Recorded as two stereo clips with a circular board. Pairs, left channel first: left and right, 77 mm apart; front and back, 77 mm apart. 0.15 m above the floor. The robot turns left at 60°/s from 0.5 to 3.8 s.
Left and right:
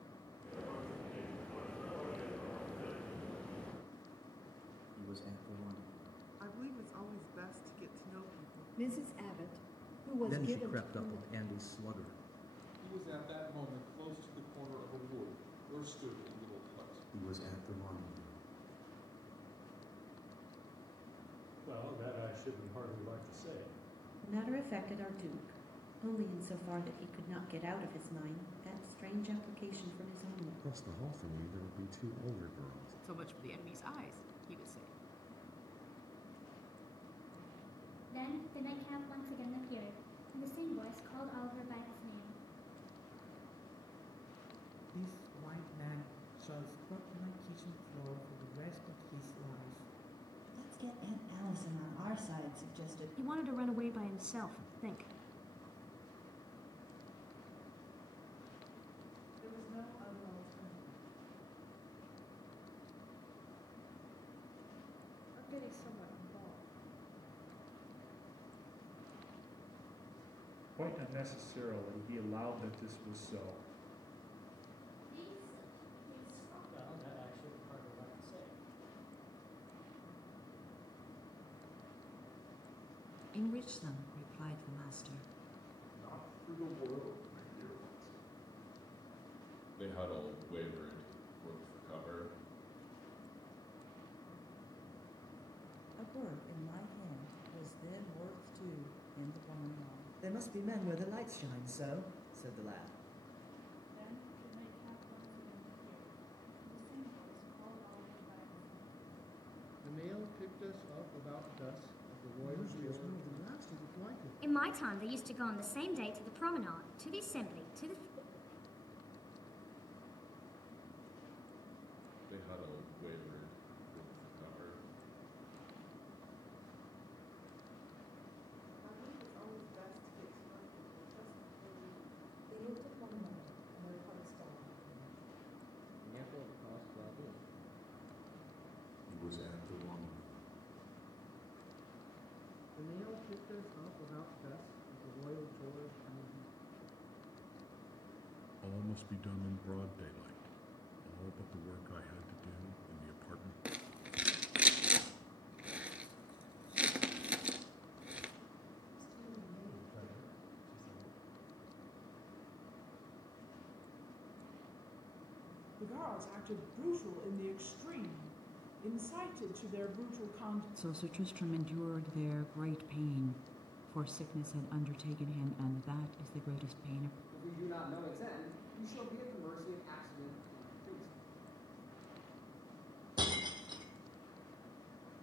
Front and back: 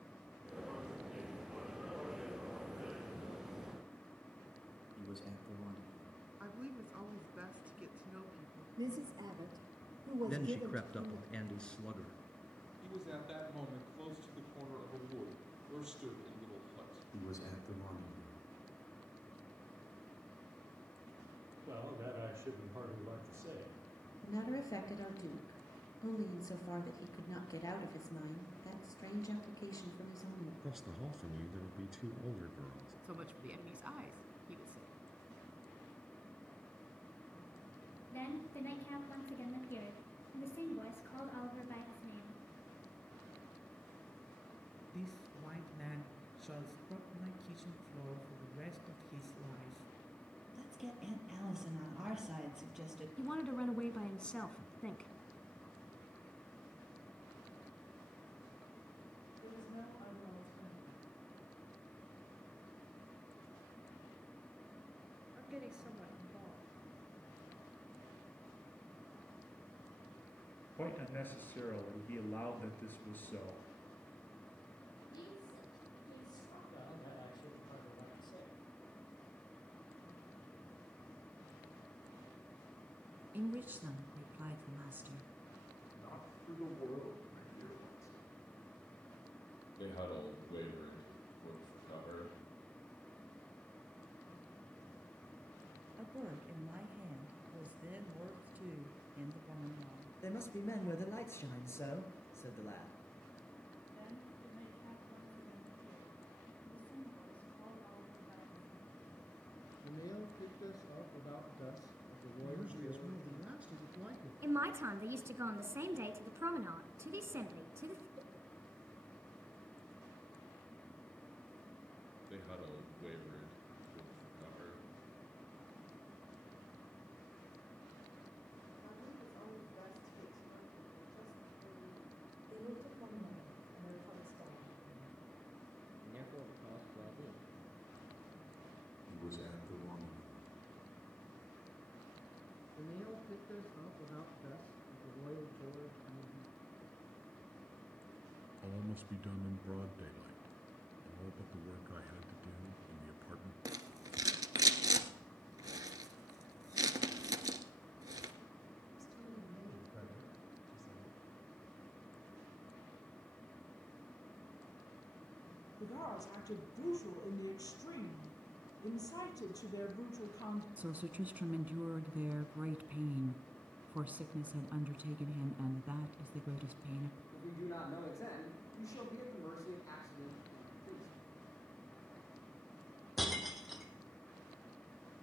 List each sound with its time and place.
5.0 s a man speaking: 85° right, 4.5 m
6.4 s a woman speaking: 120° right, 1.4 m
8.8 s a woman speaking: 165° left, 2.5 m
10.3 s a man speaking: 75° left, 1.5 m
12.8 s a man speaking: 95° right, 5 m
17.1 s a man speaking: 45° left, 6 m
21.7 s a man speaking: 125° right, 5 m
24.2 s a woman speaking: 30° right, 3.5 m
30.6 s a man speaking: 95° right, 1.6 m
33.0 s a woman speaking: 165° left, 1.1 m
38.1 s a woman speaking: 55° left, 3 m
44.9 s a man speaking: 90° left, 2.5 m
50.5 s a woman speaking: 95° right, 4 m
53.2 s a woman speaking: 45° right, 1.1 m
59.4 s a woman speaking: 10° left, 9 m
65.3 s a woman speaking: 100° left, 2.5 m
70.8 s a man speaking: 60° right, 3 m
75.1 s a woman speaking: 25° right, 9 m
76.7 s a man speaking: 10° left, 5 m
83.3 s a woman speaking: 150° left, 1.2 m
86.0 s a man speaking: 50° left, 7 m
89.8 s a man speaking: 10° left, 5 m
96.0 s a woman speaking: 115° left, 2 m
100.2 s a man speaking: 45° right, 2.5 m
103.9 s a woman speaking: 70° right, 5.5 m
109.8 s a man speaking: 10° right, 1.7 m
112.4 s a man speaking: 115° left, 1.8 m
114.4 s a man speaking: 170° left, 1.3 m
118.2 s a cowbell: 150° right, 5.5 m
122.3 s a man speaking: 95° right, 2.0 m
128.8 s a woman speaking: 35° right, 8.5 m
132.5 s a woman speaking: 120° right, 8 m
136.0 s a man speaking: 120° right, 1.8 m
139.1 s a man speaking: 45° left, 6 m
142.8 s a man speaking: 55° left, 1.7 m
148.6 s a man speaking: 135° left, 1.2 m
153.7 s a rattle: 160° right, 1.0 m
158.9 s a man speaking: 90° left, 9 m
165.8 s a woman speaking: 35° right, 3.5 m
170.8 s a woman speaking: 145° right, 1.1 m
177.3 s a man speaking: 45° left, 6 m
183.2 s breaking glass: 90° right, 1.7 m